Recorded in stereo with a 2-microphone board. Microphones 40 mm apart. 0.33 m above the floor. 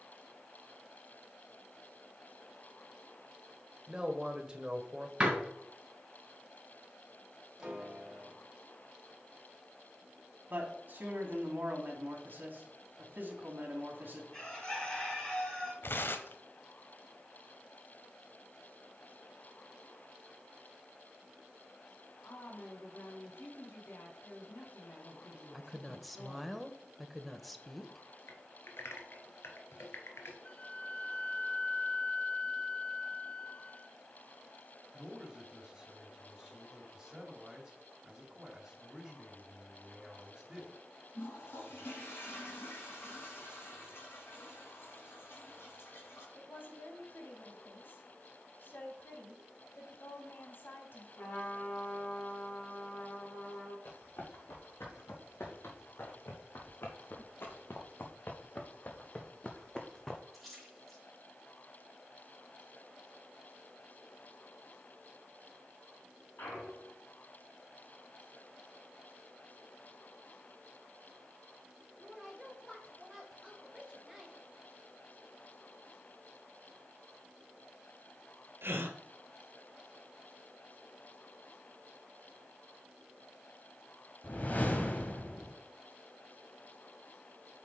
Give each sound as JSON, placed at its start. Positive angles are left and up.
{"t": 3.9, "sound": "a man speaking", "side_deg": -25, "distance_m": 1.1}
{"t": 5.2, "sound": "a door slam", "side_deg": -25, "distance_m": 3.0}
{"t": 7.6, "sound": "a piano", "side_deg": -20, "distance_m": 2.0}
{"t": 10.5, "sound": "a man speaking", "side_deg": -50, "distance_m": 2.5}
{"t": 14.3, "sound": "a bird", "side_deg": 15, "distance_m": 4.5}
{"t": 15.8, "sound": "tearing paper", "side_deg": 60, "distance_m": 0.8}
{"t": 22.2, "sound": "a woman speaking", "side_deg": 70, "distance_m": 3.0}
{"t": 25.5, "sound": "a woman speaking", "side_deg": 0, "distance_m": 1.0}
{"t": 28.3, "sound": "typing on a keyboard", "side_deg": 80, "distance_m": 1.7}
{"t": 30.4, "sound": "a flute", "side_deg": 30, "distance_m": 0.7}
{"t": 34.9, "sound": "a man speaking", "side_deg": -5, "distance_m": 1.7}
{"t": 41.1, "sound": "a toilet flushing", "side_deg": 70, "distance_m": 3.5}
{"t": 46.4, "sound": "a woman speaking", "side_deg": 55, "distance_m": 2.5}
{"t": 51.2, "sound": "a trumpet", "side_deg": 65, "distance_m": 4.0}
{"t": 53.9, "sound": "running footsteps", "side_deg": 85, "distance_m": 4.0}
{"t": 60.3, "sound": "a splash", "side_deg": 0, "distance_m": 4.0}
{"t": 66.4, "sound": "a clunk", "side_deg": 85, "distance_m": 5.0}
{"t": 72.0, "sound": "a woman speaking", "side_deg": 10, "distance_m": 1.5}
{"t": 78.6, "sound": "a gasp", "side_deg": -65, "distance_m": 1.3}
{"t": 84.2, "sound": "a whoosh", "side_deg": 35, "distance_m": 1.3}